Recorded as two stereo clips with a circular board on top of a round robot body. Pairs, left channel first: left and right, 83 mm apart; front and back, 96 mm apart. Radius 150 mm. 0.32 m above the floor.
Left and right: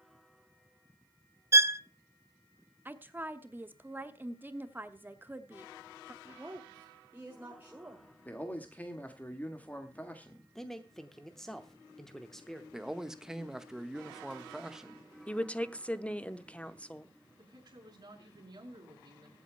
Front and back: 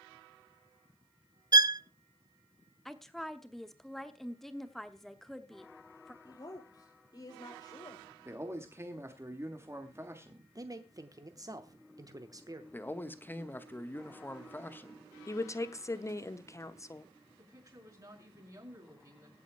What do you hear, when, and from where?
1.5 s a violin: 140° right, 0.6 m
2.9 s a woman speaking: 80° right, 1.2 m
6.2 s a woman speaking: 30° right, 1.9 m
8.2 s a man speaking: 145° left, 1.5 m
10.6 s a man speaking: 170° left, 1.1 m
12.7 s a man speaking: 15° right, 1.2 m
15.3 s a woman speaking: 25° left, 0.9 m
17.4 s a woman speaking: 130° right, 5.5 m